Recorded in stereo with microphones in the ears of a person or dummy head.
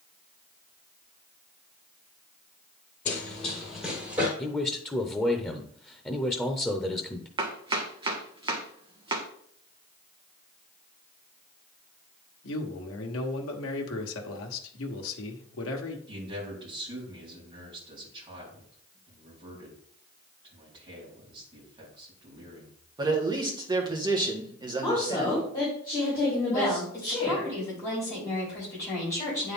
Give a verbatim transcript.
He wished to avoid him, and he wished also that his comp You will marry no one but Mary Bruce at last. You will see. Whatever he endeavored to soothe me as a nurse as a child, and reverted to my tale as the effects of delirium. But at least their position is understandable. Also, that she had taken the well, best. It's the property of the Glen Saint Mary Presbyterian Church now.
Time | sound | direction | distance
3.0 | running footsteps | 20° left (ahead or behind) | 1.6 m
4.4 | a man speaking | 10° left (ahead or behind) | 0.7 m
7.4 | chopping | 25° right (ahead or behind) | 1.0 m
12.4 | a man speaking | 80° left | 1.2 m
16.1 | a man speaking | 25° right (ahead or behind) | 4 m
23.0 | a man speaking | 25° right (ahead or behind) | 1.4 m
24.8 | a woman speaking | 25° left (ahead or behind) | 3.5 m
26.5 | a woman speaking | 20° left (ahead or behind) | 4.5 m